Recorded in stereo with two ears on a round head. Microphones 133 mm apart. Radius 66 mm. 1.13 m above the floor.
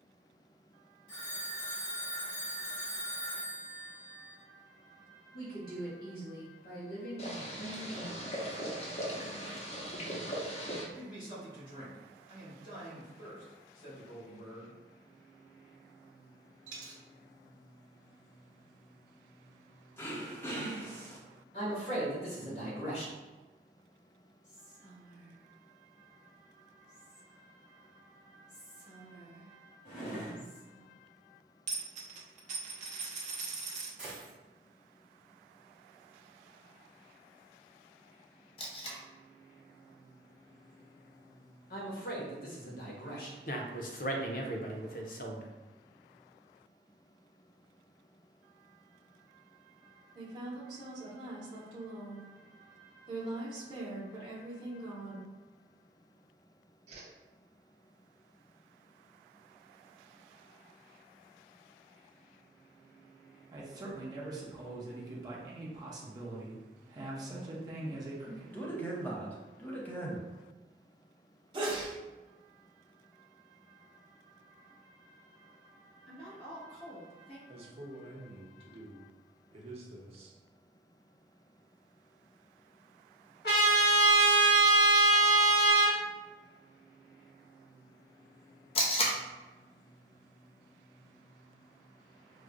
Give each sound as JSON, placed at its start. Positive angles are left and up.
{"t": 1.1, "sound": "a phone ringing", "side_deg": 85, "distance_m": 1.1}
{"t": 5.3, "sound": "a woman speaking", "side_deg": 70, "distance_m": 1.4}
{"t": 7.2, "sound": "boiling", "side_deg": 45, "distance_m": 0.7}
{"t": 10.9, "sound": "a man speaking", "side_deg": 60, "distance_m": 1.7}
{"t": 16.7, "sound": "a dropped coin", "side_deg": -60, "distance_m": 1.1}
{"t": 20.0, "sound": "throat clearing", "side_deg": 15, "distance_m": 0.7}
{"t": 21.5, "sound": "a man speaking", "side_deg": 45, "distance_m": 1.9}
{"t": 24.4, "sound": "whispering", "side_deg": 55, "distance_m": 1.2}
{"t": 29.9, "sound": "a drawer", "side_deg": 45, "distance_m": 1.8}
{"t": 31.7, "sound": "a dropped coin", "side_deg": -50, "distance_m": 0.7}
{"t": 34.0, "sound": "a gunshot", "side_deg": -5, "distance_m": 1.0}
{"t": 38.6, "sound": "tape being pulled", "side_deg": 40, "distance_m": 0.7}
{"t": 41.7, "sound": "a man speaking", "side_deg": 65, "distance_m": 1.0}
{"t": 43.5, "sound": "a man speaking", "side_deg": 60, "distance_m": 0.6}
{"t": 50.1, "sound": "a woman speaking", "side_deg": -30, "distance_m": 0.8}
{"t": 56.9, "sound": "a whoosh", "side_deg": -45, "distance_m": 0.7}
{"t": 63.5, "sound": "a man speaking", "side_deg": -25, "distance_m": 0.8}
{"t": 68.5, "sound": "a man speaking", "side_deg": 10, "distance_m": 0.7}
{"t": 71.5, "sound": "a sneeze", "side_deg": -30, "distance_m": 1.0}
{"t": 76.1, "sound": "a woman speaking", "side_deg": 40, "distance_m": 1.2}
{"t": 77.5, "sound": "a man speaking", "side_deg": -40, "distance_m": 0.9}
{"t": 83.4, "sound": "a trumpet", "side_deg": 75, "distance_m": 1.5}
{"t": 88.8, "sound": "tape being pulled", "side_deg": 40, "distance_m": 0.6}